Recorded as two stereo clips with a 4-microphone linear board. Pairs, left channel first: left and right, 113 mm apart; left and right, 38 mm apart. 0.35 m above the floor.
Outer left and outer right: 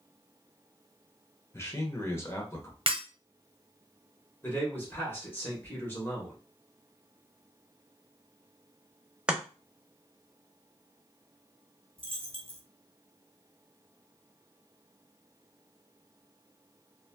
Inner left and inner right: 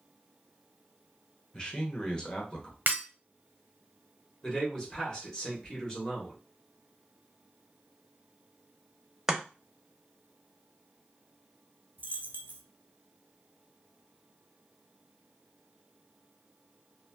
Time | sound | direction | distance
1.5 | a man speaking | 25° left (ahead or behind) | 0.8 m
2.9 | breaking glass | 55° right (ahead or behind) | 1.1 m
4.4 | a man speaking | 15° left (ahead or behind) | 1.2 m
9.3 | chopping | 10° right (ahead or behind) | 0.7 m
12.0 | a dropped coin | 55° right (ahead or behind) | 0.7 m